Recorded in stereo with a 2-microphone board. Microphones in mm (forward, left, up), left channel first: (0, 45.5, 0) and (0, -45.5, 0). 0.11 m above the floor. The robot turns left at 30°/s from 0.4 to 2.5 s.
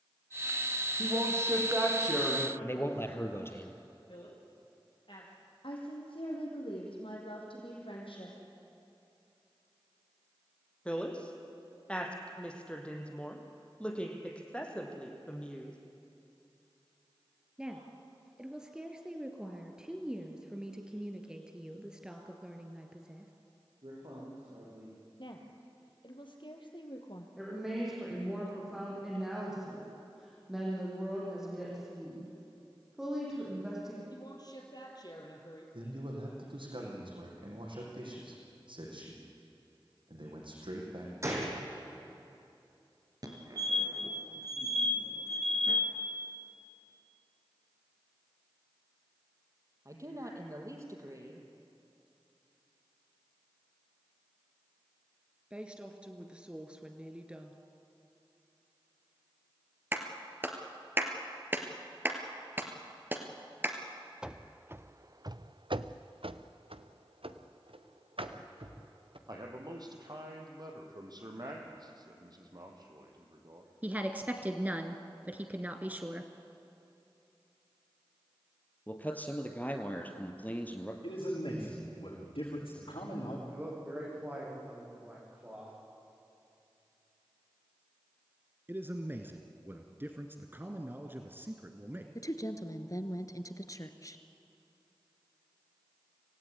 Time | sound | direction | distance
1.0 | a man speaking | 140° right | 5 m
2.6 | a man speaking | 25° left (ahead or behind) | 2.5 m
4.1 | a woman speaking | 60° left (ahead or behind) | 6.5 m
5.6 | a woman speaking | 75° left (ahead or behind) | 5 m
10.8 | a woman speaking | 10° left (ahead or behind) | 3.5 m
17.6 | a woman speaking | 10° right (ahead or behind) | 2 m
23.8 | a man speaking | 60° right (ahead or behind) | 7.5 m
25.2 | a woman speaking | 60° left (ahead or behind) | 3 m
27.4 | a woman speaking | 5° right (ahead or behind) | 6 m
34.1 | a man speaking | 45° left (ahead or behind) | 3.5 m
35.7 | a man speaking | 65° right (ahead or behind) | 5.5 m
41.2 | a gunshot | 30° right (ahead or behind) | 4 m
43.2 | a fire alarm | 45° right (ahead or behind) | 3 m
49.9 | a man speaking | 35° right (ahead or behind) | 3.5 m
55.5 | a woman speaking | 10° right (ahead or behind) | 2.0 m
59.9 | a clap | 20° right (ahead or behind) | 2.0 m
64.2 | running footsteps | 10° right (ahead or behind) | 1.0 m
69.3 | a man speaking | 50° right (ahead or behind) | 3.5 m
73.8 | a woman speaking | 20° right (ahead or behind) | 1.3 m
78.9 | a man speaking | 20° left (ahead or behind) | 1.9 m
81.0 | a man speaking | 80° left | 7.5 m
83.5 | a man speaking | 20° right (ahead or behind) | 7.5 m
88.7 | a man speaking | 25° right (ahead or behind) | 1.5 m
92.2 | a woman speaking | 40° left (ahead or behind) | 1.3 m